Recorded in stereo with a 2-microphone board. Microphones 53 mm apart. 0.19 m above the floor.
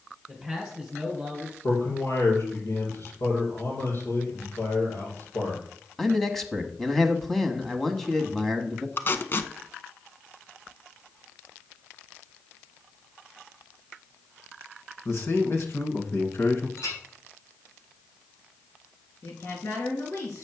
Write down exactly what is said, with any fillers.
Broken wires began to sputter ominously and fire out sparks. I'm an expert, and I have a plan I want you to admire and develop. The same is true of the incursion. It can't matter in the least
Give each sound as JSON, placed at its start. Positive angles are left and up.
{"t": 0.3, "sound": "a man speaking", "side_deg": 10, "distance_m": 3.0}
{"t": 1.6, "sound": "a man speaking", "side_deg": 60, "distance_m": 5.0}
{"t": 6.0, "sound": "a man speaking", "side_deg": 5, "distance_m": 1.0}
{"t": 9.0, "sound": "tape being pulled", "side_deg": 45, "distance_m": 0.7}
{"t": 15.1, "sound": "a man speaking", "side_deg": 50, "distance_m": 1.6}
{"t": 16.8, "sound": "a clink", "side_deg": 75, "distance_m": 6.0}
{"t": 19.2, "sound": "a woman speaking", "side_deg": 60, "distance_m": 3.0}